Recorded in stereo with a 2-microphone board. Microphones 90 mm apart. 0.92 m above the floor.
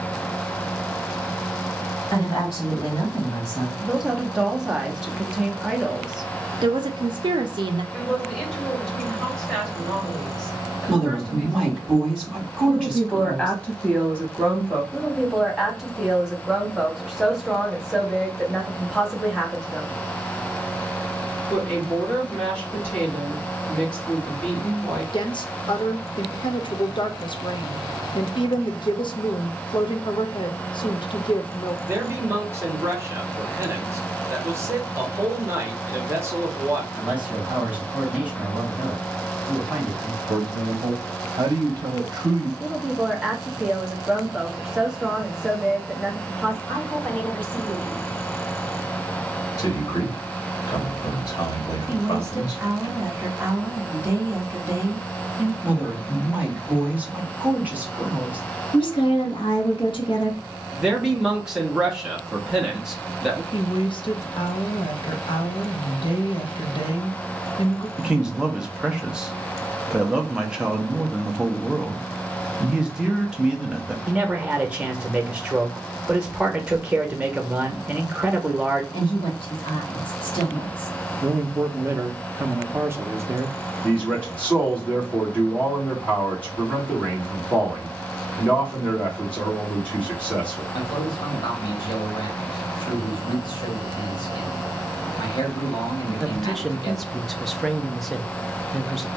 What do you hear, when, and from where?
2.1 s a woman speaking: 40° left (ahead or behind), 1.7 m
3.8 s a woman speaking: 10° right (ahead or behind), 0.8 m
6.6 s a woman speaking: 60° right (ahead or behind), 0.5 m
7.9 s a woman speaking: 5° left (ahead or behind), 1.9 m
10.9 s a woman speaking: centre (ahead or behind), 1.9 m
12.7 s a woman speaking: 10° left (ahead or behind), 0.7 m
14.9 s a woman speaking: 5° right (ahead or behind), 1.4 m
21.5 s a woman speaking: 10° left (ahead or behind), 1.7 m
25.1 s a woman speaking: 60° left (ahead or behind), 0.6 m
31.9 s a man speaking: 30° right (ahead or behind), 0.9 m
36.9 s a man speaking: 15° right (ahead or behind), 1.6 m
40.3 s a man speaking: 50° right (ahead or behind), 0.7 m
42.6 s a woman speaking: 10° right (ahead or behind), 1.0 m
46.7 s a woman speaking: 15° left (ahead or behind), 1.7 m
49.6 s a man speaking: 45° left (ahead or behind), 1.6 m
51.9 s a woman speaking: 30° right (ahead or behind), 1.0 m
55.6 s a woman speaking: 20° right (ahead or behind), 1.2 m
58.7 s a woman speaking: 65° left (ahead or behind), 1.0 m
60.8 s a man speaking: 10° right (ahead or behind), 0.7 m
63.5 s a woman speaking: 70° left (ahead or behind), 0.7 m
68.0 s a man speaking: 10° right (ahead or behind), 0.5 m
74.1 s a man speaking: 15° right (ahead or behind), 0.6 m
78.9 s a woman speaking: 60° left (ahead or behind), 1.7 m
81.2 s a man speaking: 30° right (ahead or behind), 0.5 m
83.8 s a man speaking: 10° left (ahead or behind), 1.6 m
90.7 s a man speaking: 50° left (ahead or behind), 1.3 m
96.2 s a man speaking: centre (ahead or behind), 0.5 m